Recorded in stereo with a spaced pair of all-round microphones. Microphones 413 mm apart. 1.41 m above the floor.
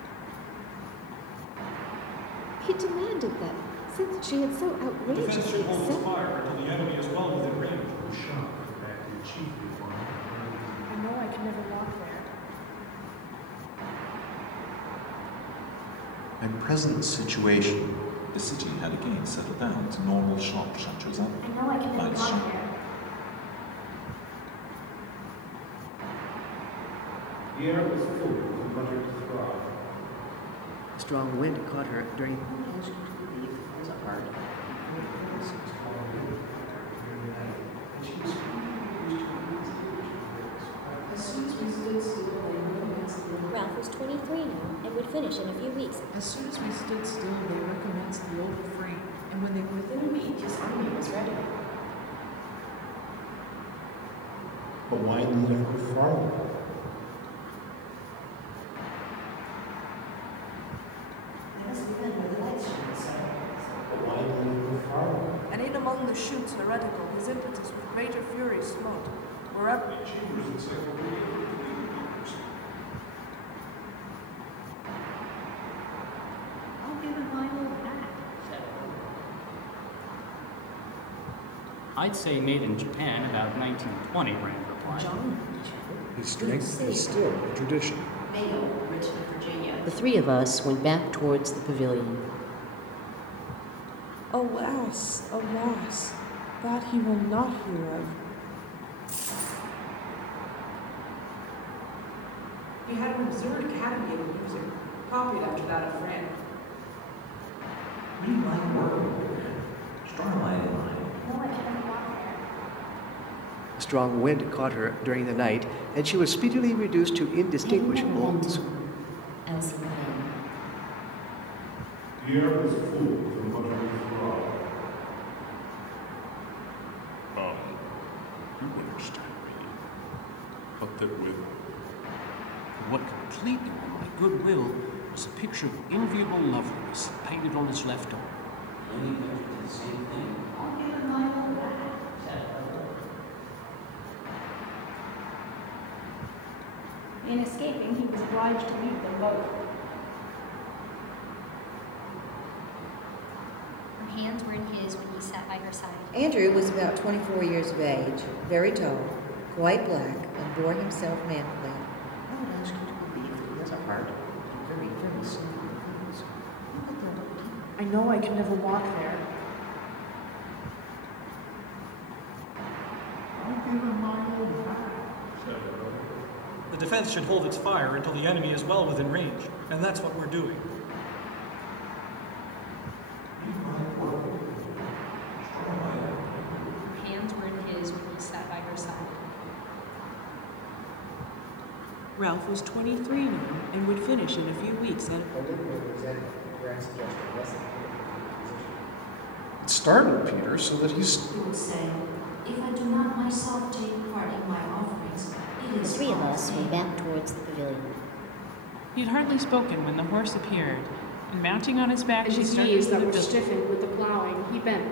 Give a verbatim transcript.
He demanded that, since she had so outrageously accepted... The defense should hold fire until the enemy is well within range. The shot back to chiefly for me. I know I can never walk there. In present situation, the city had again settled down to normal shop shutters up. I know I can never walk there. The air was full of muttered throb. A strong wind caught her during the heart. As soon as we stood still, Ralph was twenty-three now and would finish in a few weeks. As soon as we stood still, they recommenced the oval frame, and when they were within a week, his army was ready. But why need I go farther? And in among the shoots heretical, his impetus with greater fury smote, wherever chambers and I'll give him my old hat, said I'd say made in Japan about nineteen twenty, Rand replied. His strength is still a tradition. Mayo, Richmond, Virginia. The three of us went back towards the pavilion. Alas, alas, that he will not hear of. He had an absurd academy of music, copied after that of Fran. We like working with Fran. Starlight in line. No, I can't walk there. A strong wind caught her during the night, and she was speedily reduced to indistinguishable. Elsie Lane. The air was full with a muttering throb. Um, you understand me, but that with what completely won my goodwill was a picture of enviable loveliness painted on his left arm. Only the same thing. I'll give him my own back, said Odo. In escaping, he was obliged to leave them both. Her hands were in his when he sat by her side. Andrew was about twenty-four years of age, very tall, quite black, and bore himself manfully. I would ask you to believe that he has a heart, very, very simple things. Look at that little key. I know I can never walk there. I'll give him my old hat, said Odo. The defense should hold its fire until the enemy is well within range, and that's what we're doing. Her hands were in his when he sat by her side. Ralph was twenty-three now and would finish in a few weeks at It startled Peter so that he's... He would say, if I do not myself take part in my offerings, it is... The three of us went back towards the pavilion. He had hardly spoken when the horse appeared, and mounting on his back, she started... His knees that were stiffened with the plowing, he bent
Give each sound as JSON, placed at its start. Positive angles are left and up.
{"t": 2.6, "sound": "a woman speaking", "side_deg": 0, "distance_m": 0.6}
{"t": 5.1, "sound": "a man speaking", "side_deg": 65, "distance_m": 2.0}
{"t": 8.0, "sound": "a man speaking", "side_deg": 10, "distance_m": 5.5}
{"t": 10.9, "sound": "a woman speaking", "side_deg": 25, "distance_m": 1.7}
{"t": 16.4, "sound": "a man speaking", "side_deg": 65, "distance_m": 1.1}
{"t": 18.3, "sound": "a man speaking", "side_deg": 80, "distance_m": 1.4}
{"t": 21.4, "sound": "a woman speaking", "side_deg": 40, "distance_m": 3.0}
{"t": 27.5, "sound": "a man speaking", "side_deg": 0, "distance_m": 5.0}
{"t": 31.0, "sound": "a man speaking", "side_deg": 30, "distance_m": 0.6}
{"t": 32.5, "sound": "a man speaking", "side_deg": 85, "distance_m": 1.9}
{"t": 35.6, "sound": "a man speaking", "side_deg": 70, "distance_m": 6.0}
{"t": 41.1, "sound": "a woman speaking", "side_deg": 55, "distance_m": 5.0}
{"t": 43.5, "sound": "a woman speaking", "side_deg": -10, "distance_m": 1.2}
{"t": 46.1, "sound": "a woman speaking", "side_deg": -25, "distance_m": 1.6}
{"t": 49.7, "sound": "a woman speaking", "side_deg": 0, "distance_m": 3.5}
{"t": 54.9, "sound": "a man speaking", "side_deg": -25, "distance_m": 1.5}
{"t": 61.5, "sound": "a man speaking", "side_deg": 50, "distance_m": 4.0}
{"t": 63.9, "sound": "a man speaking", "side_deg": 35, "distance_m": 4.0}
{"t": 65.5, "sound": "a woman speaking", "side_deg": 65, "distance_m": 1.1}
{"t": 69.9, "sound": "a man speaking", "side_deg": 50, "distance_m": 5.0}
{"t": 76.8, "sound": "a man speaking", "side_deg": 20, "distance_m": 2.5}
{"t": 82.0, "sound": "a man speaking", "side_deg": 45, "distance_m": 0.8}
{"t": 84.8, "sound": "a man speaking", "side_deg": -10, "distance_m": 1.8}
{"t": 86.2, "sound": "a man speaking", "side_deg": -20, "distance_m": 0.8}
{"t": 88.3, "sound": "a woman speaking", "side_deg": 35, "distance_m": 3.5}
{"t": 89.9, "sound": "a woman speaking", "side_deg": 0, "distance_m": 0.6}
{"t": 94.3, "sound": "a woman speaking", "side_deg": 10, "distance_m": 0.9}
{"t": 99.1, "sound": "a dropped coin", "side_deg": 60, "distance_m": 3.5}
{"t": 102.9, "sound": "a woman speaking", "side_deg": 40, "distance_m": 2.5}
{"t": 108.2, "sound": "a man speaking", "side_deg": 30, "distance_m": 2.5}
{"t": 111.1, "sound": "a woman speaking", "side_deg": 70, "distance_m": 3.5}
{"t": 113.8, "sound": "a man speaking", "side_deg": 0, "distance_m": 0.6}
{"t": 117.6, "sound": "a woman speaking", "side_deg": -15, "distance_m": 1.8}
{"t": 122.2, "sound": "a man speaking", "side_deg": 80, "distance_m": 6.0}
{"t": 127.4, "sound": "a man speaking", "side_deg": 70, "distance_m": 1.0}
{"t": 132.8, "sound": "a man speaking", "side_deg": 65, "distance_m": 0.6}
{"t": 138.8, "sound": "a man speaking", "side_deg": 55, "distance_m": 4.5}
{"t": 140.5, "sound": "a man speaking", "side_deg": 75, "distance_m": 3.0}
{"t": 147.2, "sound": "a woman speaking", "side_deg": 55, "distance_m": 0.9}
{"t": 154.0, "sound": "a woman speaking", "side_deg": 50, "distance_m": 1.1}
{"t": 156.1, "sound": "a woman speaking", "side_deg": -20, "distance_m": 0.9}
{"t": 162.3, "sound": "a man speaking", "side_deg": 75, "distance_m": 1.7}
{"t": 167.8, "sound": "a woman speaking", "side_deg": -20, "distance_m": 1.6}
{"t": 173.3, "sound": "a man speaking", "side_deg": -35, "distance_m": 1.9}
{"t": 176.7, "sound": "a man speaking", "side_deg": -35, "distance_m": 0.7}
{"t": 183.3, "sound": "a man speaking", "side_deg": 80, "distance_m": 5.0}
{"t": 186.8, "sound": "a woman speaking", "side_deg": 65, "distance_m": 1.6}
{"t": 192.2, "sound": "a woman speaking", "side_deg": 40, "distance_m": 0.8}
{"t": 195.3, "sound": "a man speaking", "side_deg": 20, "distance_m": 4.5}
{"t": 199.6, "sound": "a man speaking", "side_deg": 75, "distance_m": 1.0}
{"t": 201.3, "sound": "a woman speaking", "side_deg": -10, "distance_m": 5.0}
{"t": 205.8, "sound": "a woman speaking", "side_deg": -15, "distance_m": 1.0}
{"t": 209.0, "sound": "a woman speaking", "side_deg": 65, "distance_m": 0.6}
{"t": 212.2, "sound": "a woman speaking", "side_deg": 20, "distance_m": 1.6}